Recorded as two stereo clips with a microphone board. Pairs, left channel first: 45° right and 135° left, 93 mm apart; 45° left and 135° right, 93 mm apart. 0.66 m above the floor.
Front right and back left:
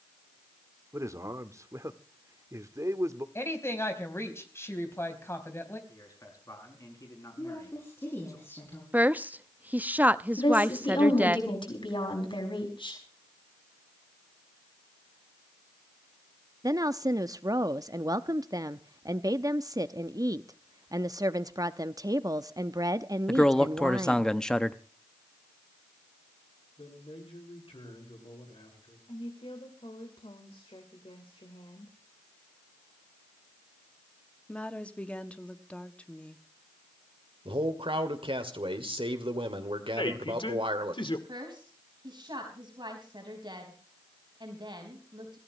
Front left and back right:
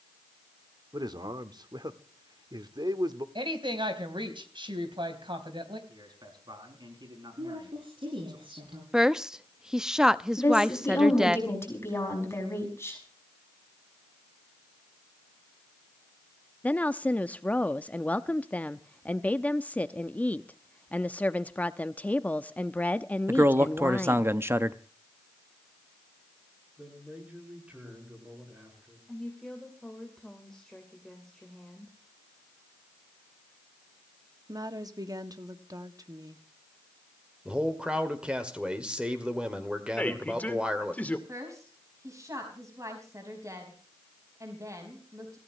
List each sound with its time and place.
0.9 s a man speaking: 170° right, 1.4 m
3.4 s a woman speaking: 110° right, 3.5 m
5.9 s a man speaking: 100° right, 6 m
7.4 s a woman speaking: 110° right, 6.5 m
8.9 s a woman speaking: 155° left, 0.6 m
10.4 s a woman speaking: 15° right, 5.5 m
16.6 s a woman speaking: 110° left, 0.6 m
23.3 s a man speaking: 120° right, 0.9 m
26.8 s a man speaking: 55° right, 10 m
29.1 s a woman speaking: 40° right, 3 m
34.5 s a woman speaking: 120° right, 1.5 m
37.5 s a man speaking: 145° left, 2.0 m
39.9 s a man speaking: 25° right, 2.5 m
41.3 s a woman speaking: 170° left, 4.5 m